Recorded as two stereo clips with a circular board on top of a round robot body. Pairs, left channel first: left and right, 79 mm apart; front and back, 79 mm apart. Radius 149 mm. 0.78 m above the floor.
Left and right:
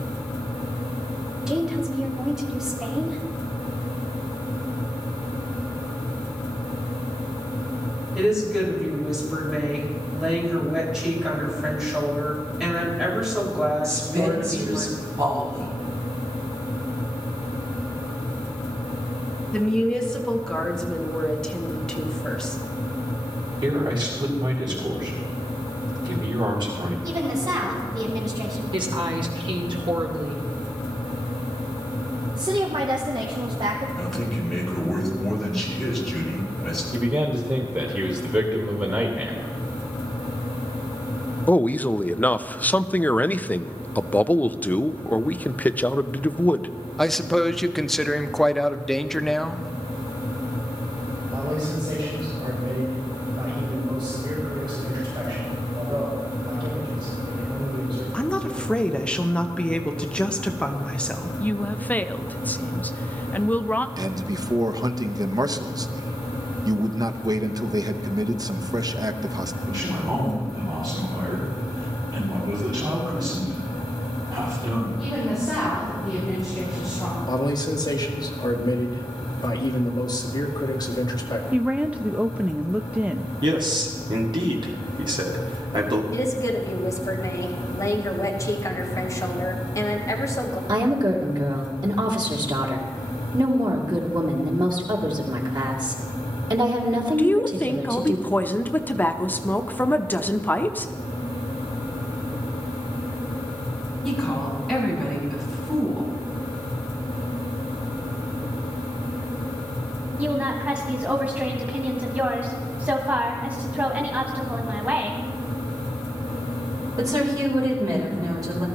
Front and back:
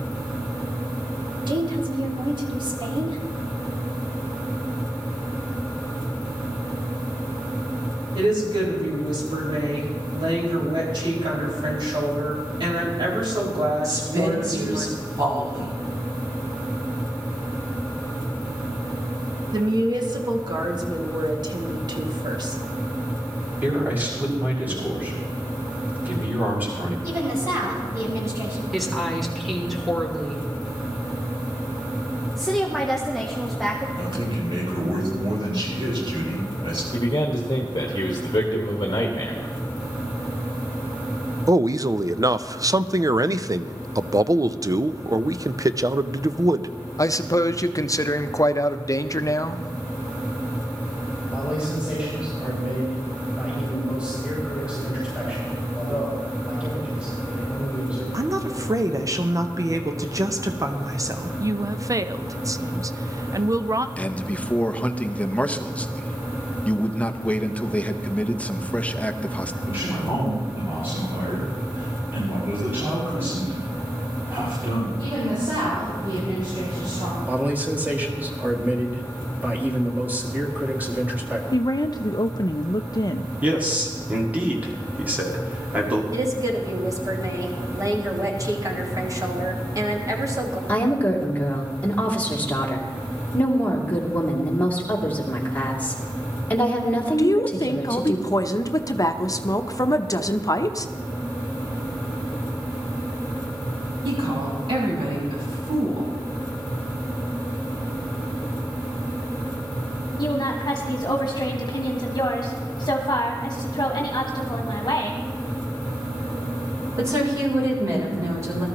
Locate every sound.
1.5 s a woman speaking: 175° right, 2.5 m
8.2 s a woman speaking: 175° right, 5 m
13.8 s a woman speaking: 135° right, 7 m
19.5 s a woman speaking: 170° left, 2.0 m
23.6 s a man speaking: 115° right, 6 m
27.0 s a woman speaking: 125° right, 6 m
28.7 s a woman speaking: 90° right, 2.5 m
32.4 s a woman speaking: 90° right, 1.3 m
34.0 s a man speaking: 175° left, 5 m
36.9 s a man speaking: 40° right, 1.6 m
41.5 s a man speaking: 155° left, 0.6 m
47.0 s a man speaking: 5° left, 0.8 m
51.3 s a man speaking: 105° right, 5.5 m
58.1 s a woman speaking: 160° left, 1.1 m
61.4 s a woman speaking: 155° left, 0.7 m
64.0 s a man speaking: 70° right, 1.0 m
69.6 s a man speaking: 120° right, 7 m
75.0 s a woman speaking: straight behind, 6 m
77.3 s a man speaking: 110° left, 1.9 m
81.5 s a woman speaking: 20° right, 0.5 m
83.4 s a man speaking: 110° right, 1.8 m
86.1 s a woman speaking: 140° left, 1.7 m
90.7 s a woman speaking: 70° right, 2.5 m
97.2 s a woman speaking: 30° left, 0.8 m
104.0 s a woman speaking: 175° left, 5.5 m
110.2 s a woman speaking: 35° right, 1.8 m
117.0 s a woman speaking: 130° right, 3.5 m